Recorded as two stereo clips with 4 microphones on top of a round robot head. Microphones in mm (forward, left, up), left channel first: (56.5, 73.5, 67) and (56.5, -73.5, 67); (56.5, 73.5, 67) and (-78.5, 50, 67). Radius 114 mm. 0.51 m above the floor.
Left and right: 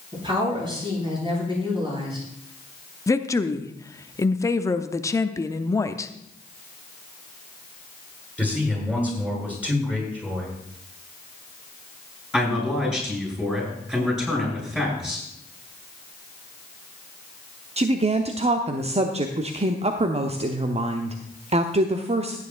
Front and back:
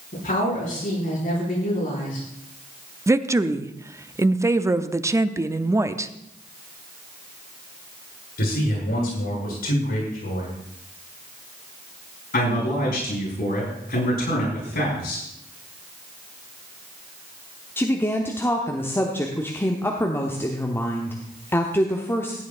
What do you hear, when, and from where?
0.1 s a woman speaking: 35° right, 9.5 m
3.1 s a woman speaking: 140° left, 0.8 m
8.4 s a man speaking: 10° right, 8 m
12.3 s a man speaking: 5° right, 9.5 m
17.8 s a woman speaking: 60° right, 1.0 m